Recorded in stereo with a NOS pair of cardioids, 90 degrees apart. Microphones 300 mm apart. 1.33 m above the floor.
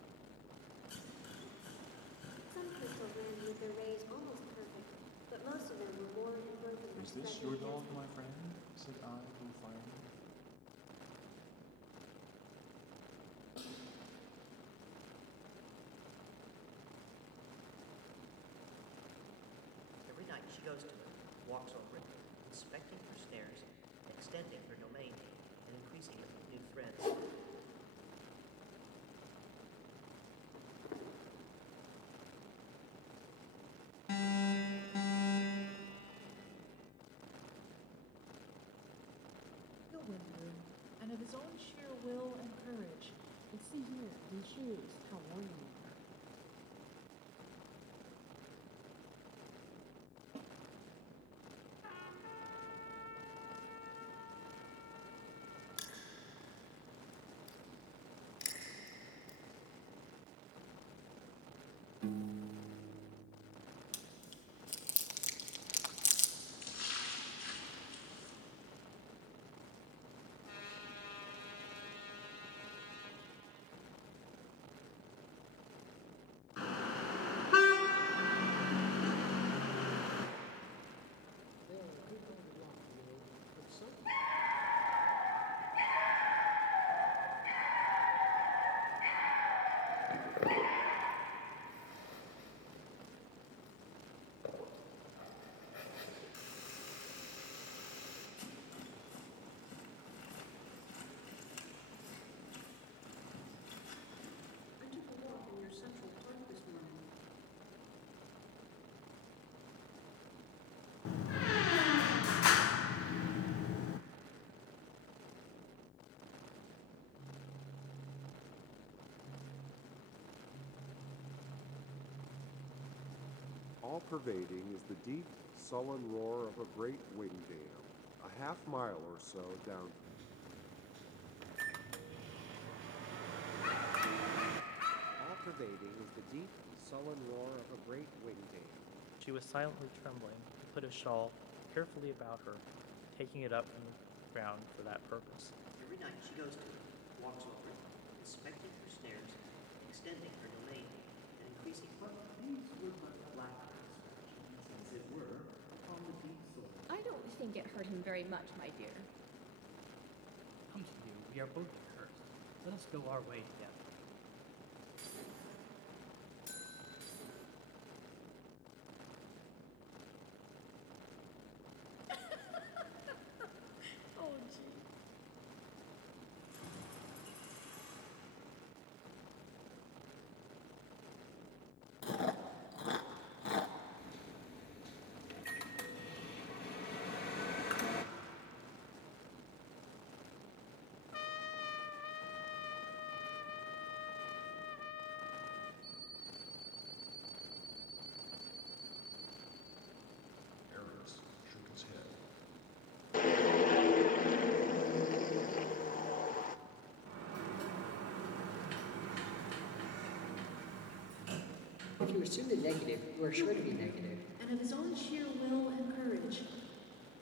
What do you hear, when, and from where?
0.9 s a rattle: 60° left, 9 m
2.5 s a woman speaking: 50° left, 4 m
6.9 s a man speaking: 15° left, 2 m
13.6 s a snare drum: 65° left, 9 m
20.1 s a man speaking: 50° right, 1.9 m
27.0 s a whoosh: 25° left, 2.5 m
30.5 s footsteps: 70° left, 8 m
34.1 s an alarm: 65° left, 5.5 m
39.9 s a woman speaking: 5° left, 1.9 m
43.5 s a woman speaking: 15° right, 1.2 m
50.4 s a snare drum: 20° right, 1.3 m
51.8 s a trumpet: 50° left, 3.5 m
55.8 s crushing: 50° left, 5 m
62.0 s a piano: 65° right, 1.3 m
63.9 s chewing: 25° left, 1.2 m
66.5 s a splash: 60° left, 5 m
70.5 s a trumpet: 60° left, 4.5 m
76.6 s a car horn: 50° left, 6 m
81.7 s a man speaking: 60° left, 3 m
84.0 s a dog barking: 50° left, 5.5 m
90.1 s footsteps: 60° left, 9.5 m
96.3 s a buzzer: 55° left, 5 m
98.4 s a rattle: 60° left, 4 m
104.8 s a woman speaking: 45° left, 4 m
111.0 s a door slam: 50° left, 0.7 m
117.0 s a phone buzzing: 40° left, 3.5 m
123.8 s a man speaking: 10° left, 0.6 m
130.0 s a microwave: 40° right, 0.5 m
133.6 s a dog barking: 60° left, 4.5 m
135.2 s a man speaking: 35° right, 0.6 m
139.2 s a man speaking: 70° left, 0.6 m
145.8 s a man speaking: 50° left, 3.5 m
152.0 s a man speaking: 45° left, 3 m
156.9 s a woman speaking: 35° right, 1.0 m
160.7 s a man speaking: 60° right, 1.2 m
165.0 s an explosion: 40° right, 1.2 m
166.5 s a buzzer: 65° left, 4.5 m
172.1 s a giggle: 70° left, 0.9 m
176.3 s keys jangling: 65° left, 7.5 m
182.0 s chewing: 40° left, 1.4 m
184.0 s a microwave: 30° left, 1.7 m
191.1 s a trumpet: 50° left, 0.7 m
195.8 s an alarm clock: 55° left, 4.5 m
200.7 s a man speaking: 40° left, 3.5 m
203.1 s a whoosh: 25° left, 0.6 m
207.1 s a sliding door: 55° right, 1.1 m
212.0 s a man speaking: 35° left, 2.5 m
213.4 s a woman speaking: 60° left, 4.5 m